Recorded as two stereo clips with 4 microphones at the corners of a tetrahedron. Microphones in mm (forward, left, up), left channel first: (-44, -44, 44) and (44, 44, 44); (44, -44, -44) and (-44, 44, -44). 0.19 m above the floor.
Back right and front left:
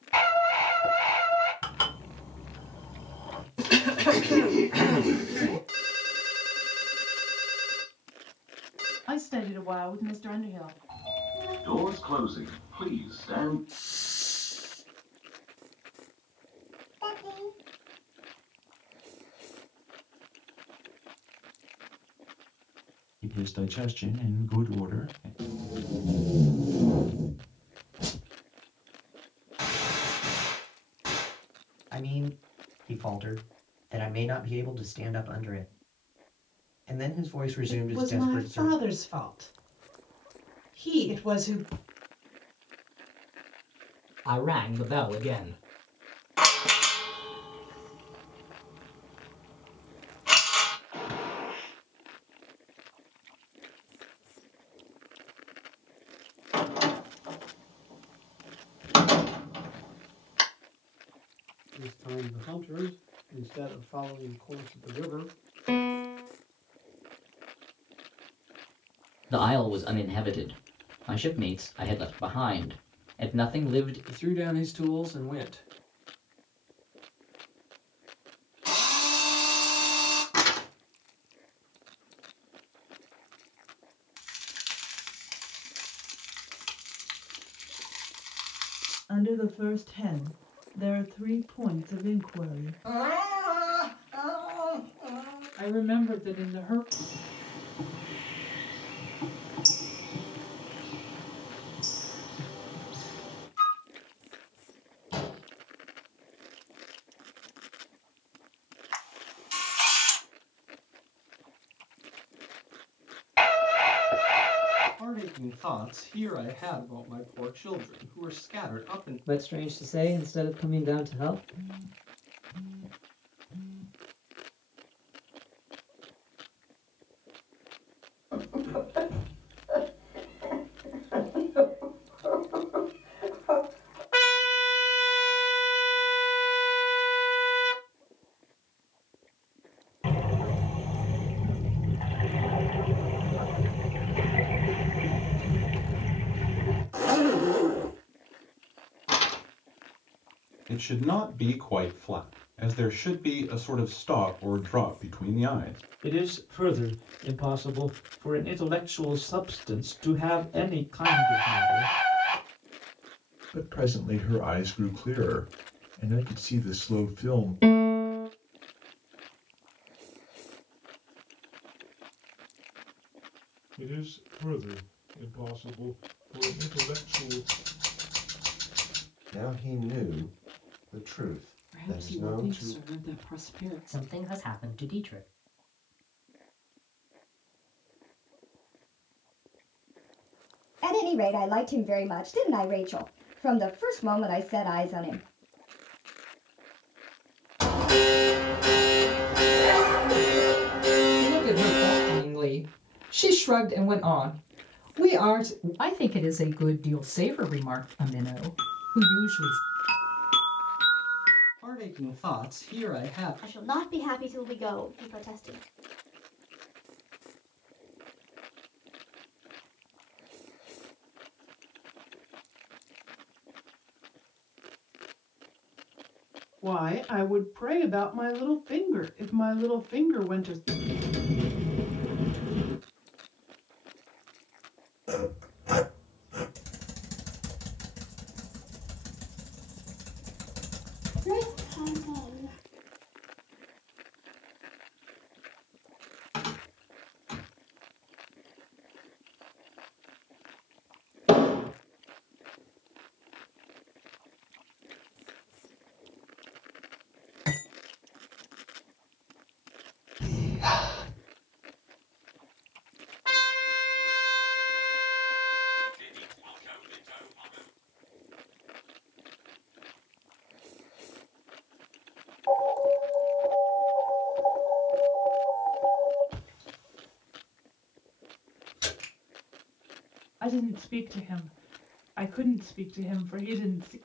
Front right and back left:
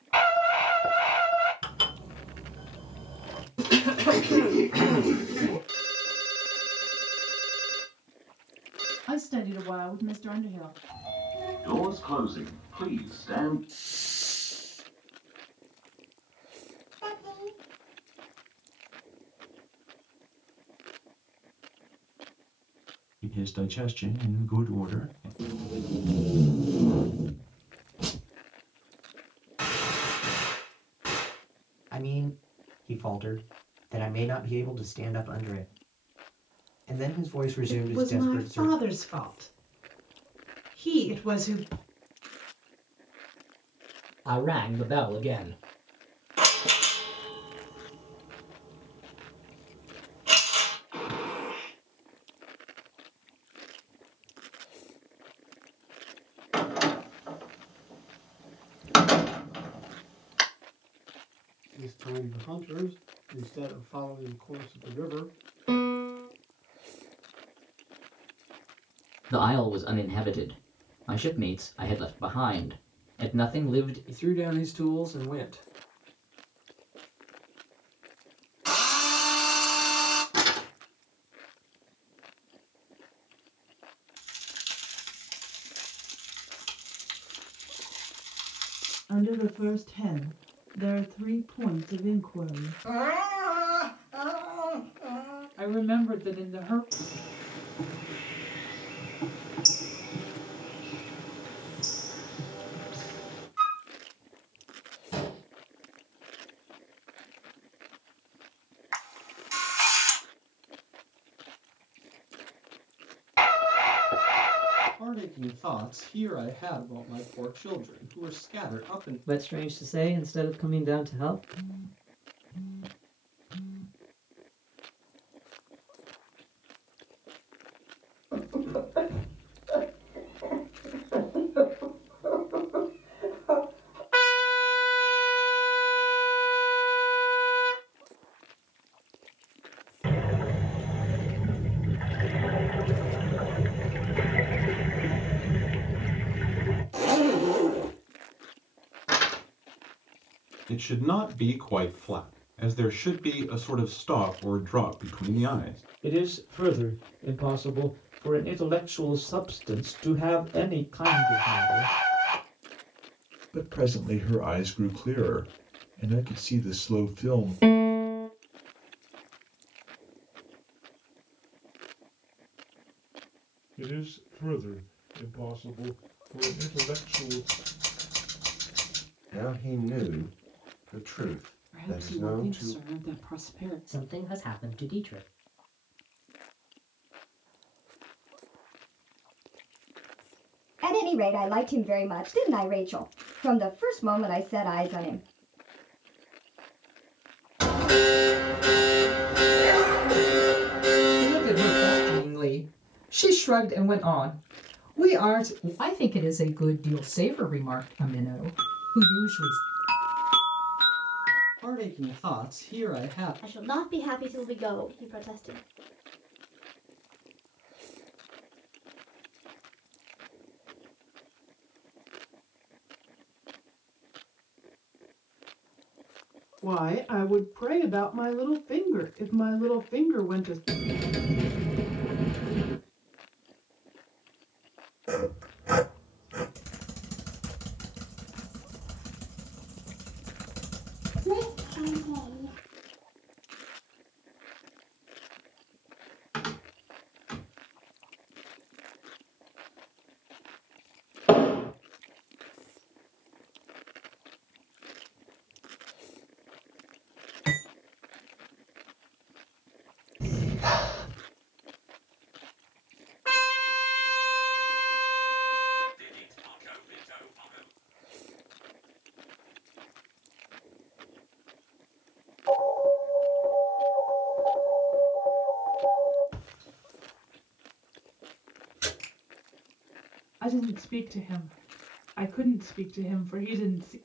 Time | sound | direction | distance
0.1 | a scream | 105° right | 1.5 m
1.6 | dishes clattering | 160° left | 1.2 m
3.6 | throat clearing | 125° left | 1.5 m
5.7 | a ringtone | 105° left | 1.5 m
9.1 | a woman speaking | 110° left | 1.6 m
10.9 | a sliding door | 60° left | 1.7 m
13.7 | a hiss | 160° left | 0.6 m
17.0 | a child speaking | 95° right | 1.0 m
23.2 | a man speaking | 100° right | 1.0 m
25.4 | tape being pulled | 50° left | 0.9 m
29.6 | a gunshot | 20° left | 1.4 m
31.9 | a man speaking | 30° right | 1.2 m
37.7 | a woman speaking | 30° left | 1.7 m
41.7 | a splash | 40° left | 1.1 m
44.2 | a man speaking | 80° left | 2.0 m
46.4 | a rattle | 130° left | 0.5 m
50.9 | a gunshot | 75° left | 1.2 m
56.5 | a door slam | 50° left | 1.0 m
61.8 | a man speaking | 120° right | 1.2 m
65.7 | a piano | 115° left | 0.5 m
69.3 | a man speaking | 55° right | 1.5 m
74.1 | a man speaking | 50° right | 1.1 m
78.7 | a drill | 45° left | 1.1 m
80.3 | crumpling | 170° left | 1.1 m
84.2 | a crack | 130° left | 0.7 m
89.1 | a woman speaking | 85° left | 1.4 m
92.8 | crying | 70° left | 1.6 m
95.6 | a woman speaking | 170° right | 1.6 m
96.9 | a bird | 95° right | 0.7 m
103.6 | a flute | 145° right | 0.7 m
105.1 | an explosion | 85° right | 1.1 m
108.9 | a camera shutter | 70° left | 0.8 m
113.4 | a scream | 55° right | 1.3 m
115.0 | a man speaking | 115° left | 1.5 m
119.3 | a man speaking | 165° right | 1.0 m
121.5 | a phone buzzing | 55° right | 1.1 m
128.3 | laughter | 85° left | 1.8 m
134.1 | a trumpet | 110° right | 1.2 m
140.0 | breathing | 125° right | 0.6 m
146.9 | a zipper | 115° left | 0.6 m
149.1 | crumpling | 110° right | 0.7 m
150.7 | a man speaking | 95° right | 1.2 m
156.0 | a man speaking | 85° left | 1.7 m
161.1 | a scream | 120° left | 1.2 m
163.5 | a man speaking | 150° right | 1.3 m
167.6 | a piano | 55° left | 1.2 m
173.8 | a man speaking | 5° right | 2 m
176.4 | scissors | 75° left | 2 m
179.3 | a man speaking | 20° left | 1.4 m
181.7 | a woman speaking | 165° right | 1.4 m
183.9 | a woman speaking | 40° right | 1.4 m
190.8 | a woman speaking | 155° right | 1.2 m
197.6 | an alarm | 65° left | 2 m
201.2 | a woman speaking | 80° left | 1.7 m
205.8 | a woman speaking | 85° right | 1.7 m
208.6 | a chime | 65° left | 0.9 m
211.6 | a man speaking | 130° left | 1.8 m
213.4 | a woman speaking | 100° right | 1.4 m
226.6 | a woman speaking | 45° right | 1.2 m
230.7 | a bell | 40° left | 0.5 m
235.1 | sawing | 65° left | 1.2 m
236.6 | typing on a keyboard | 90° right | 1.8 m
241.2 | a child speaking | 100° left | 0.8 m
246.3 | a cupboard door | 35° left | 0.7 m
251.3 | an explosion | 30° left | 0.5 m
257.5 | cutlery clinking | 30° left | 0.9 m
260.2 | breathing | 115° left | 1.6 m
263.2 | a trumpet | 20° left | 1.3 m
266.0 | whispering | 5° left | 1.7 m
272.5 | an alarm | 165° left | 1.6 m
276.3 | a splash | 80° left | 1.8 m
279.0 | a finger snap | 15° right | 1.6 m
280.4 | a woman speaking | 15° right | 1.2 m